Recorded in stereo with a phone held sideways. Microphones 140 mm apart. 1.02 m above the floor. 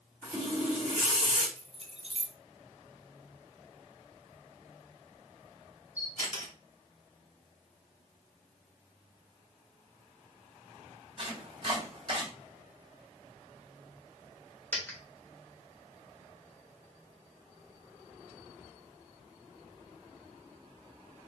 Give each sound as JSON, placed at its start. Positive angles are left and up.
{"t": 0.2, "sound": "a running tap", "side_deg": 10, "distance_m": 1.8}
{"t": 1.6, "sound": "keys jangling", "side_deg": -50, "distance_m": 0.5}
{"t": 6.0, "sound": "a camera shutter", "side_deg": 60, "distance_m": 1.8}
{"t": 11.2, "sound": "chopping", "side_deg": -40, "distance_m": 1.3}
{"t": 14.7, "sound": "a dropped coin", "side_deg": 15, "distance_m": 1.0}